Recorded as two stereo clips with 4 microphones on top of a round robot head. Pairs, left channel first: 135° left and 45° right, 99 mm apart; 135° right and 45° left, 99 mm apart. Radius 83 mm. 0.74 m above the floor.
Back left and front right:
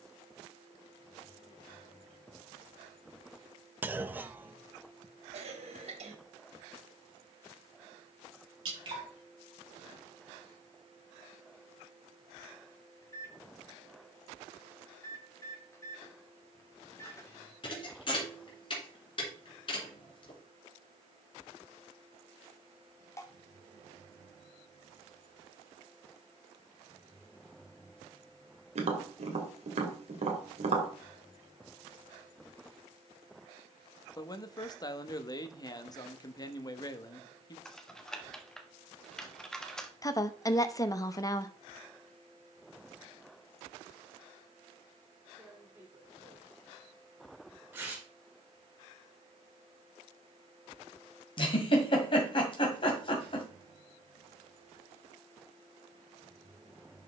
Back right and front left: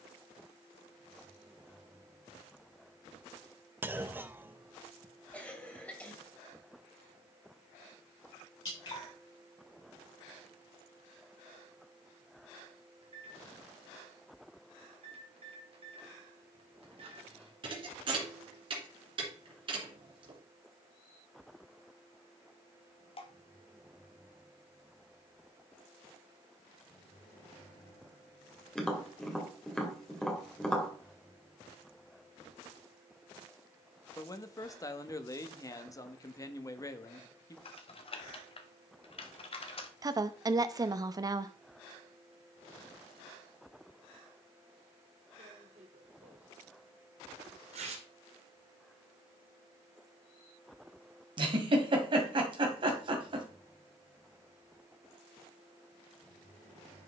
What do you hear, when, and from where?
3.8 s a clunk: 5° left, 0.7 m
5.3 s a cough: 55° right, 2 m
8.7 s dripping: 90° right, 5 m
13.0 s a microwave: 70° left, 2 m
17.6 s a thud: 90° left, 2.0 m
23.2 s dripping: 165° right, 1.2 m
28.8 s tapping: 50° right, 1.9 m
34.2 s a man speaking: 175° left, 1.0 m
37.6 s typing on a keyboard: 140° right, 1.2 m
40.0 s a woman speaking: 90° left, 0.7 m
45.4 s tearing paper: 25° left, 1.8 m
51.4 s a giggle: 90° left, 1.8 m